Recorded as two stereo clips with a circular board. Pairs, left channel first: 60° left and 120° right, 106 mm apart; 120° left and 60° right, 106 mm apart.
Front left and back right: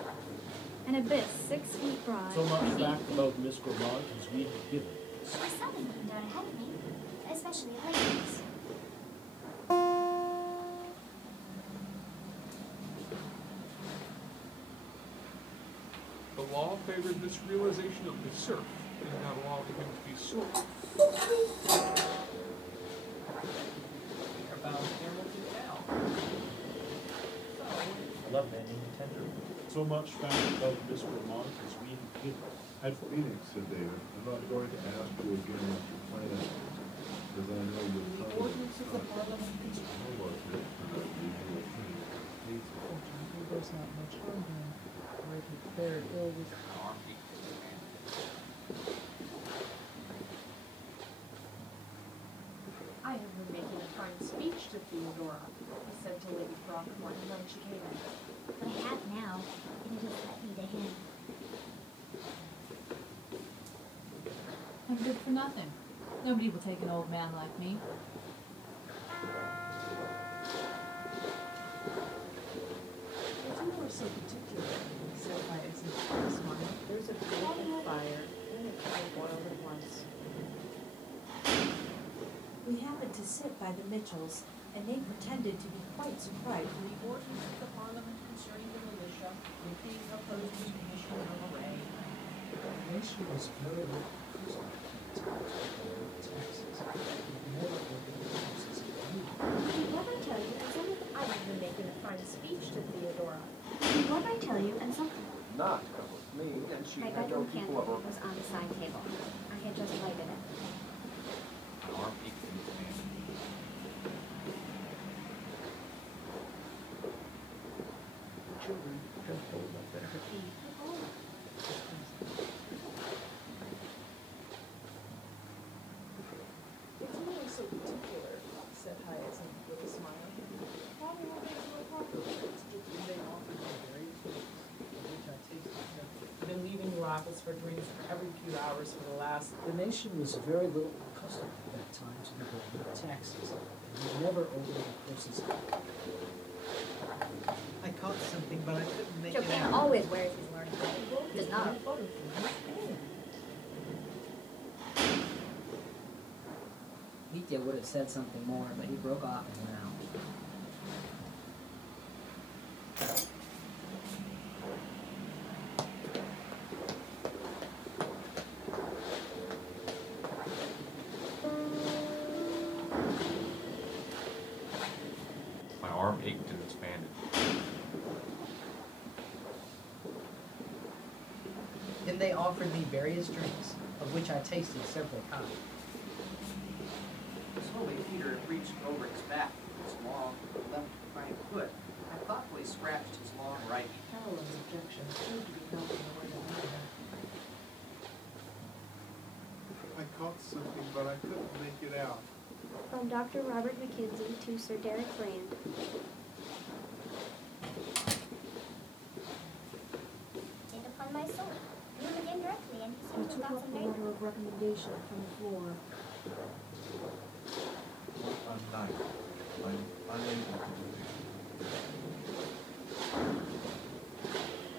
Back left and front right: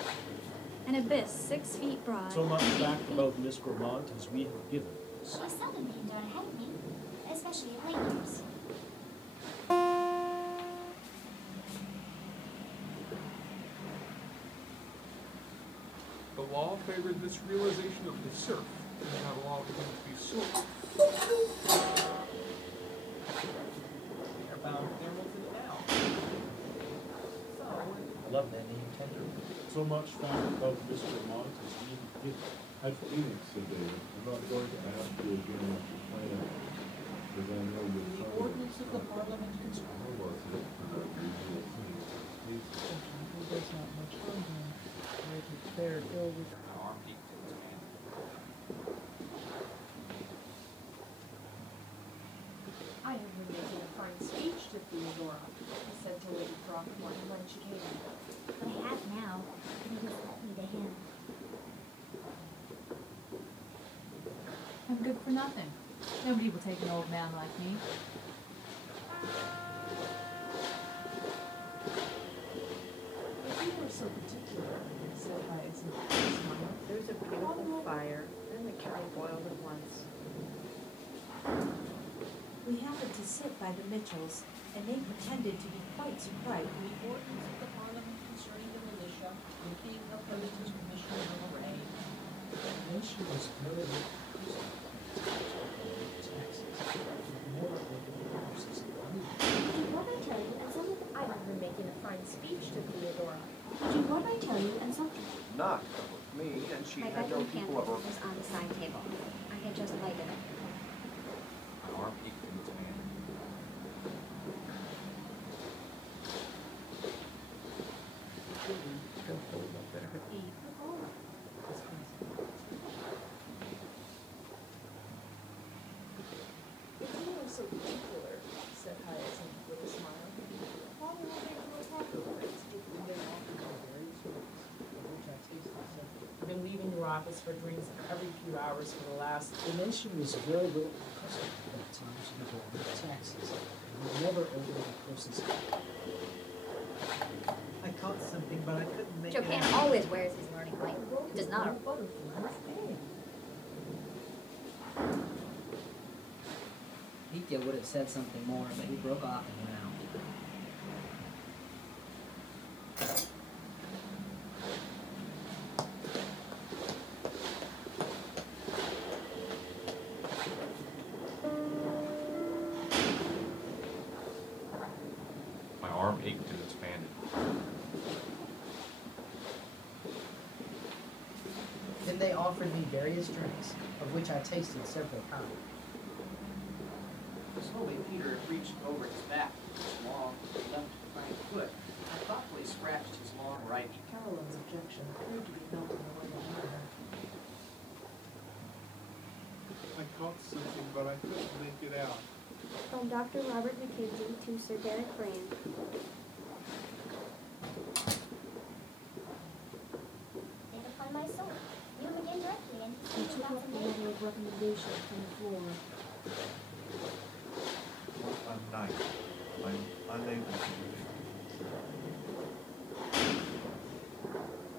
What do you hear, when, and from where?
0.9 s a woman speaking: 165° right, 0.9 m
2.3 s a man speaking: 165° right, 1.1 m
5.2 s a woman speaking: 55° right, 3 m
9.7 s a guitar: 25° left, 0.6 m
16.4 s a man speaking: 80° right, 0.9 m
20.5 s a chime: 95° right, 1.8 m
24.3 s a man speaking: 145° left, 1.8 m
28.2 s a man speaking: 80° right, 1.8 m
29.7 s a man speaking: 40° right, 2 m
33.1 s a man speaking: 60° right, 3 m
38.0 s a man speaking: 85° right, 2 m
39.9 s a man speaking: 20° right, 2.5 m
42.9 s a woman speaking: 125° right, 1.0 m
46.6 s a man speaking: 60° right, 3 m
53.0 s a woman speaking: 50° right, 3 m
58.6 s a woman speaking: 15° right, 0.9 m
64.9 s a woman speaking: 80° left, 1.8 m
69.1 s a trumpet: 20° right, 3.5 m
73.4 s a woman speaking: 40° right, 2.5 m
76.9 s a woman speaking: 55° left, 1.6 m
82.7 s a woman speaking: 80° left, 1.7 m
86.8 s a man speaking: 55° right, 3 m
92.7 s a man speaking: 65° right, 4 m
99.6 s a woman speaking: 60° right, 3 m
101.1 s a woman speaking: straight behind, 1.2 m
103.8 s a woman speaking: 20° right, 3 m
105.2 s a man speaking: 155° right, 1.7 m
107.0 s a woman speaking: 20° left, 1.3 m
111.8 s a man speaking: 130° left, 0.9 m
118.5 s a man speaking: 105° left, 1.0 m
120.3 s a woman speaking: 40° right, 3 m
127.0 s a woman speaking: 75° left, 1.7 m
132.9 s a man speaking: 35° right, 3 m
136.4 s a woman speaking: straight behind, 2 m
139.6 s a man speaking: 15° right, 3.5 m
145.5 s an alarm clock: 175° left, 1.3 m
147.8 s a man speaking: 150° left, 0.9 m
149.3 s a woman speaking: 35° left, 1.2 m
150.8 s a woman speaking: 155° left, 1.9 m
157.3 s a man speaking: 140° right, 1.2 m
161.1 s a toilet flushing: 30° right, 0.7 m
163.0 s tearing paper: 175° right, 1.7 m
165.8 s running footsteps: 120° right, 0.7 m; by 171.1 s 55° right, 3 m
171.4 s a piano: 5° left, 1.4 m
175.8 s a man speaking: 5° left, 1.0 m
182.1 s a man speaking: 160° left, 1.4 m
187.6 s a man speaking: 60° right, 3.5 m
194.1 s a woman speaking: 75° right, 3 m
199.9 s a man speaking: 60° right, 3 m
202.9 s a woman speaking: 40° right, 1.0 m
207.6 s a door slam: 145° left, 1.1 m
210.7 s a woman speaking: 150° left, 1.8 m
213.2 s a woman speaking: 45° right, 3 m
218.2 s a man speaking: 55° left, 1.8 m